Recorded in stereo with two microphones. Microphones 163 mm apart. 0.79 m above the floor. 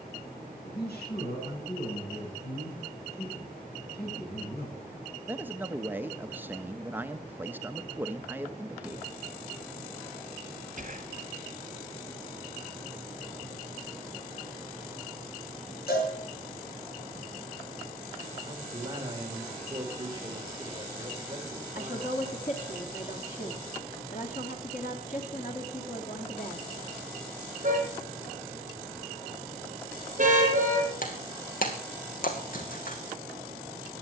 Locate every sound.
0.7 s a man speaking: 75° left (ahead or behind), 9.5 m
5.3 s a man speaking: 15° right (ahead or behind), 0.9 m
10.8 s whispering: 55° right (ahead or behind), 1.7 m
15.9 s a cowbell: 70° left (ahead or behind), 7.5 m
18.4 s a man speaking: 25° right (ahead or behind), 2.5 m
21.8 s a woman speaking: 55° left (ahead or behind), 1.8 m
27.6 s a car horn: 55° right (ahead or behind), 7 m
31.0 s breaking glass: 60° left (ahead or behind), 2.5 m